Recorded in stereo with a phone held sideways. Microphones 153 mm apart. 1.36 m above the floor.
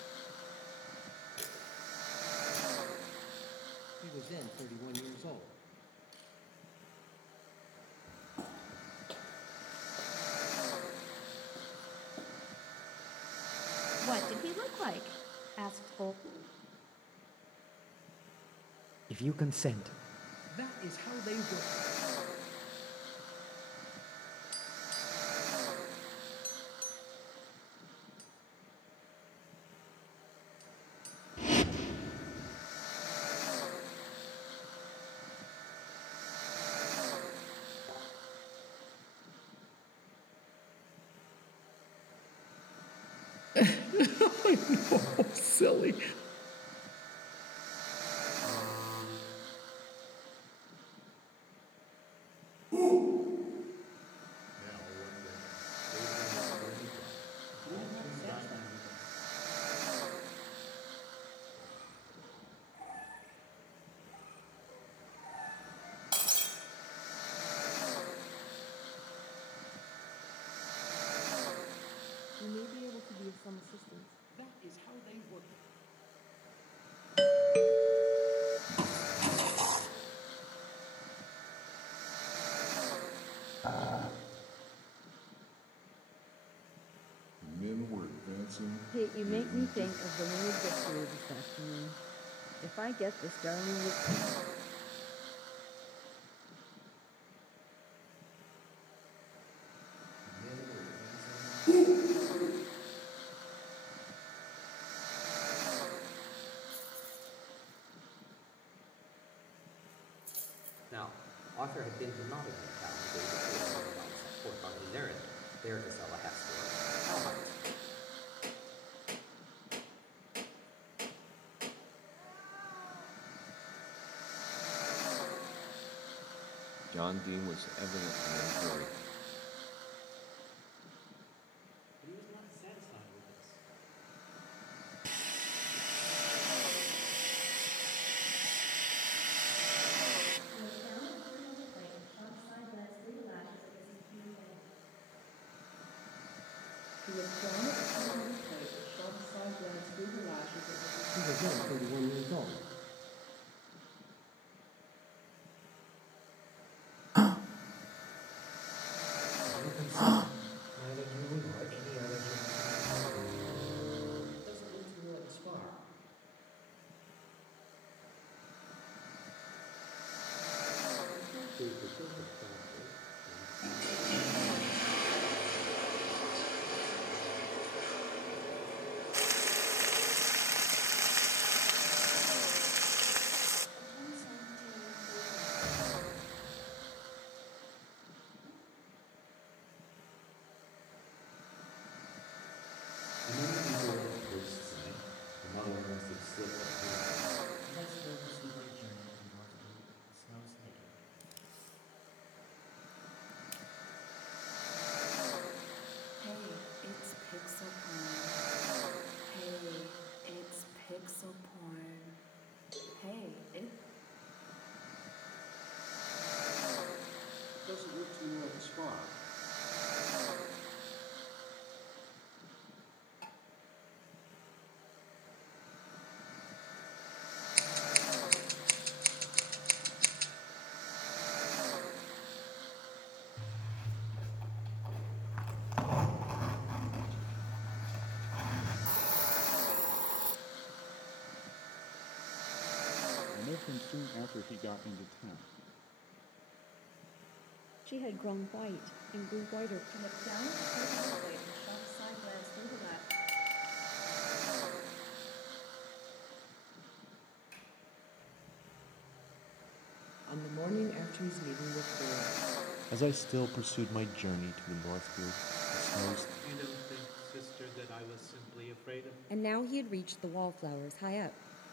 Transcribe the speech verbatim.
He was then thirty-one years old. What did he look like? Asked Hulk. If you consent. That is how they work. Oh, silly. You may be able to be of some assistance. That is how they work. The men were advancing. Kate, you make me think of the Lord Victory this afternoon. If I get this, darling, will... Now, Arthur had been to Nottingham Town the day before and was set forth on his errand, there to sell a half-score cowhide. John Dean was evidently in a hurry. But he was not satisfied with this. He was found at the front of the plate, shot aside glance through the lashes of the... He was then thirty-one years old. Neither you nor any other human doesn't need to go this far. Pixel porn. Hey, it doesn't look too well this far. Soon after he got into town. She had grown white and grew whiter. She looked down at the plate of the plate and shot a side glance through the lap. On the morning after his meeting with Thor. As I still pursued my journey to the northward, the snows... You don't think, sister, that I was simply afraid of... And now he had reached the wallflowers high up.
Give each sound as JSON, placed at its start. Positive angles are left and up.
{"t": 1.4, "sound": "a camera shutter", "side_deg": 45, "distance_m": 7.0}
{"t": 4.0, "sound": "a man speaking", "side_deg": 70, "distance_m": 1.4}
{"t": 6.1, "sound": "crushing", "side_deg": -25, "distance_m": 9.5}
{"t": 8.1, "sound": "footsteps", "side_deg": -20, "distance_m": 3.0}
{"t": 14.0, "sound": "a woman speaking", "side_deg": -5, "distance_m": 1.5}
{"t": 16.2, "sound": "a whoosh", "side_deg": -35, "distance_m": 4.5}
{"t": 19.1, "sound": "a man speaking", "side_deg": -5, "distance_m": 0.7}
{"t": 20.5, "sound": "a man speaking", "side_deg": 80, "distance_m": 2.0}
{"t": 24.5, "sound": "tapping", "side_deg": 65, "distance_m": 3.0}
{"t": 31.4, "sound": "a whoosh", "side_deg": 55, "distance_m": 1.3}
{"t": 37.9, "sound": "a thud", "side_deg": -60, "distance_m": 7.0}
{"t": 43.5, "sound": "a giggle", "side_deg": 85, "distance_m": 0.8}
{"t": 48.4, "sound": "a buzzer", "side_deg": 20, "distance_m": 7.5}
{"t": 52.7, "sound": "a shout", "side_deg": -15, "distance_m": 2.0}
{"t": 54.6, "sound": "a man speaking", "side_deg": -20, "distance_m": 4.0}
{"t": 57.6, "sound": "a man speaking", "side_deg": -70, "distance_m": 2.5}
{"t": 61.6, "sound": "a squeak", "side_deg": 55, "distance_m": 3.0}
{"t": 66.1, "sound": "breaking glass", "side_deg": -30, "distance_m": 6.0}
{"t": 72.4, "sound": "a woman speaking", "side_deg": 35, "distance_m": 0.8}
{"t": 74.3, "sound": "a man speaking", "side_deg": 45, "distance_m": 2.0}
{"t": 77.2, "sound": "a doorbell", "side_deg": 0, "distance_m": 1.0}
{"t": 78.7, "sound": "crushing", "side_deg": -40, "distance_m": 1.6}
{"t": 83.6, "sound": "boiling", "side_deg": 25, "distance_m": 2.0}
{"t": 87.4, "sound": "a man speaking", "side_deg": -45, "distance_m": 2.0}
{"t": 88.9, "sound": "a woman speaking", "side_deg": 10, "distance_m": 0.5}
{"t": 94.0, "sound": "a whoosh", "side_deg": 10, "distance_m": 0.6}
{"t": 100.2, "sound": "a man speaking", "side_deg": -70, "distance_m": 6.5}
{"t": 101.7, "sound": "a shout", "side_deg": 60, "distance_m": 1.1}
{"t": 106.7, "sound": "keys jangling", "side_deg": -40, "distance_m": 4.5}
{"t": 110.9, "sound": "a man speaking", "side_deg": -15, "distance_m": 4.0}
{"t": 117.6, "sound": "a gunshot", "side_deg": -65, "distance_m": 1.6}
{"t": 122.0, "sound": "a cat meowing", "side_deg": -25, "distance_m": 3.0}
{"t": 126.9, "sound": "a man speaking", "side_deg": -25, "distance_m": 1.4}
{"t": 132.0, "sound": "a man speaking", "side_deg": 55, "distance_m": 3.5}
{"t": 135.1, "sound": "sawing", "side_deg": -60, "distance_m": 0.5}
{"t": 140.5, "sound": "a woman speaking", "side_deg": 80, "distance_m": 7.5}
{"t": 147.0, "sound": "a woman speaking", "side_deg": 50, "distance_m": 3.0}
{"t": 151.2, "sound": "a man speaking", "side_deg": -60, "distance_m": 2.0}
{"t": 157.2, "sound": "a gasp", "side_deg": -20, "distance_m": 0.6}
{"t": 159.5, "sound": "a man speaking", "side_deg": 5, "distance_m": 5.0}
{"t": 162.8, "sound": "a piano", "side_deg": 15, "distance_m": 5.5}
{"t": 164.3, "sound": "a man speaking", "side_deg": -65, "distance_m": 6.0}
{"t": 171.2, "sound": "a man speaking", "side_deg": -35, "distance_m": 3.5}
{"t": 173.6, "sound": "a toilet flushing", "side_deg": 85, "distance_m": 7.5}
{"t": 179.1, "sound": "frying", "side_deg": -20, "distance_m": 0.6}
{"t": 183.8, "sound": "a woman speaking", "side_deg": 50, "distance_m": 4.0}
{"t": 185.6, "sound": "an explosion", "side_deg": -30, "distance_m": 4.0}
{"t": 188.4, "sound": "a whoosh", "side_deg": -45, "distance_m": 6.5}
{"t": 193.3, "sound": "a man speaking", "side_deg": 85, "distance_m": 4.0}
{"t": 197.7, "sound": "a man speaking", "side_deg": 45, "distance_m": 7.0}
{"t": 201.2, "sound": "tape being pulled", "side_deg": -70, "distance_m": 2.5}
{"t": 206.2, "sound": "a woman speaking", "side_deg": 15, "distance_m": 3.0}
{"t": 212.7, "sound": "a cowbell", "side_deg": 0, "distance_m": 7.5}
{"t": 217.6, "sound": "a man speaking", "side_deg": -40, "distance_m": 3.5}
{"t": 223.2, "sound": "tapping", "side_deg": 70, "distance_m": 1.2}
{"t": 227.6, "sound": "scissors", "side_deg": -75, "distance_m": 1.2}
{"t": 233.4, "sound": "a zipper", "side_deg": 10, "distance_m": 6.5}
{"t": 238.8, "sound": "a hiss", "side_deg": -60, "distance_m": 0.6}
{"t": 243.3, "sound": "a man speaking", "side_deg": 50, "distance_m": 0.6}
{"t": 247.9, "sound": "a woman speaking", "side_deg": 50, "distance_m": 0.8}
{"t": 249.9, "sound": "a woman speaking", "side_deg": 75, "distance_m": 3.0}
{"t": 253.1, "sound": "a bell", "side_deg": 50, "distance_m": 1.7}
{"t": 257.5, "sound": "a sliding door", "side_deg": 80, "distance_m": 7.0}
{"t": 260.3, "sound": "a woman speaking", "side_deg": 65, "distance_m": 2.0}
{"t": 262.9, "sound": "a man speaking", "side_deg": 50, "distance_m": 0.8}
{"t": 266.4, "sound": "a man speaking", "side_deg": -5, "distance_m": 4.0}
{"t": 269.3, "sound": "a woman speaking", "side_deg": 85, "distance_m": 0.5}